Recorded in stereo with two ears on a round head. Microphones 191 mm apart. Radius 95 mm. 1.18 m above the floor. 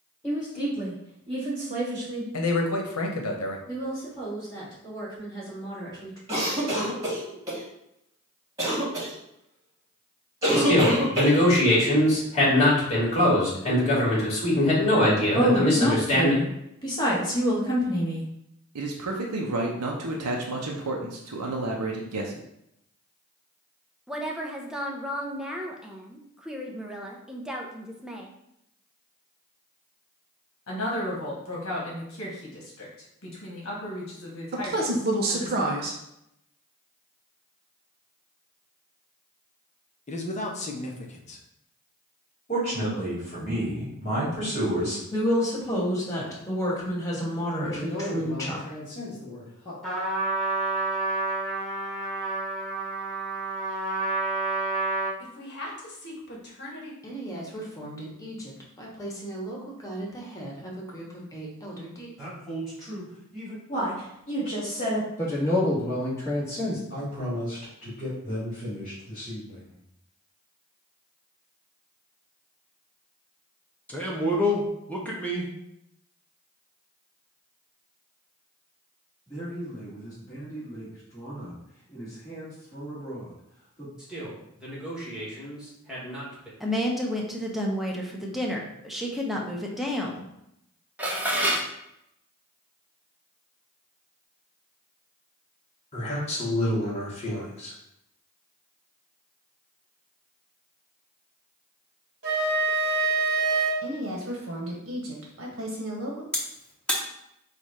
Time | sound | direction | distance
0.2 | a woman speaking | 10° left (ahead or behind) | 1.4 m
2.3 | a man speaking | 75° left (ahead or behind) | 0.9 m
3.7 | a woman speaking | 20° left (ahead or behind) | 2.5 m
6.3 | a cough | 15° right (ahead or behind) | 1.8 m
10.6 | a man speaking | 30° left (ahead or behind) | 2 m
15.3 | a woman speaking | 20° left (ahead or behind) | 1.4 m
18.8 | a man speaking | 80° right | 0.7 m
24.1 | a woman speaking | 5° right (ahead or behind) | 0.6 m
30.7 | a woman speaking | 55° left (ahead or behind) | 1.4 m
34.5 | a woman speaking | 45° right (ahead or behind) | 0.8 m
40.1 | a man speaking | 35° left (ahead or behind) | 0.8 m
42.5 | a man speaking | 30° left (ahead or behind) | 2.5 m
45.1 | a woman speaking | 15° left (ahead or behind) | 1.3 m
47.6 | a man speaking | 30° left (ahead or behind) | 1.5 m
49.8 | a trumpet | centre (ahead or behind) | 1.5 m
55.2 | a woman speaking | 50° left (ahead or behind) | 1.3 m
57.0 | a woman speaking | 15° left (ahead or behind) | 1.1 m
62.2 | a man speaking | centre (ahead or behind) | 2 m
63.7 | a woman speaking | 35° left (ahead or behind) | 2 m
65.2 | a man speaking | 10° left (ahead or behind) | 1.8 m
66.9 | a man speaking | 35° left (ahead or behind) | 2.0 m
73.9 | a man speaking | 5° left (ahead or behind) | 0.7 m
79.3 | a man speaking | 15° left (ahead or behind) | 2 m
84.0 | a man speaking | 5° right (ahead or behind) | 1.7 m
86.6 | a woman speaking | centre (ahead or behind) | 0.8 m
91.0 | dishes clattering | 10° right (ahead or behind) | 0.7 m
95.9 | a man speaking | 30° left (ahead or behind) | 1.3 m
102.2 | a flute | 55° right (ahead or behind) | 1.5 m
103.8 | a woman speaking | 65° right (ahead or behind) | 1.1 m
106.3 | a crack | 5° left (ahead or behind) | 0.8 m